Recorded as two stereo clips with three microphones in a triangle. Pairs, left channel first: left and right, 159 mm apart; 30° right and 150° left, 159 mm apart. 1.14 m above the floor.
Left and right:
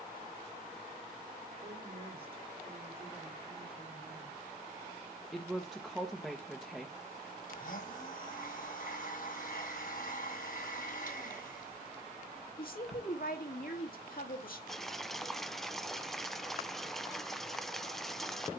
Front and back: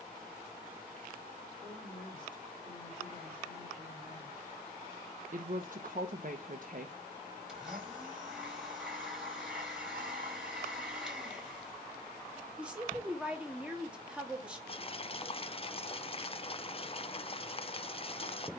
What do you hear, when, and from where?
1.6 s a woman speaking: 90° right, 3 m
5.3 s a woman speaking: 175° right, 0.8 m
7.5 s a blender: 65° left, 4.5 m
12.6 s a woman speaking: 65° left, 2 m
14.7 s boiling: 5° left, 0.5 m